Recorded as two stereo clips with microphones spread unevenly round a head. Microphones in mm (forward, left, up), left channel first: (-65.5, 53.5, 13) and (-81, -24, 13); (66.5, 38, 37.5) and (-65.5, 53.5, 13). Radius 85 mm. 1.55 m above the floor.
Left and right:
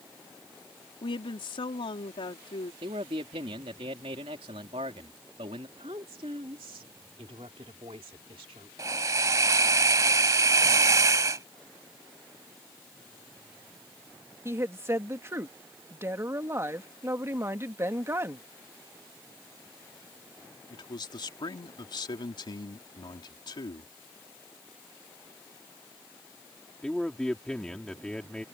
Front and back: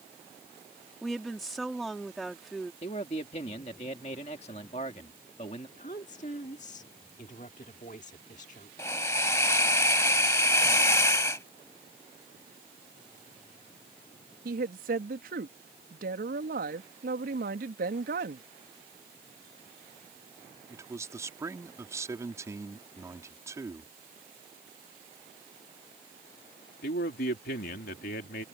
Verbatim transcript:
We had been so long without food. They were of the opinion that they had made an excellent bargain. But when the... Constance... interrupted a voice at this juncture. He had said the truth. Dead or alive, nobody minded Ben Gunn. It was the spring of seventeen ninety-two. They were of the opinion that they had made...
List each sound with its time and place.
1.0 s a woman speaking: 80° left
2.8 s a man speaking: 60° right
5.8 s a woman speaking: 55° right
8.8 s a hiss: 60° right
14.4 s a woman speaking: 160° right
20.7 s a man speaking: 100° left
26.8 s a man speaking: 10° right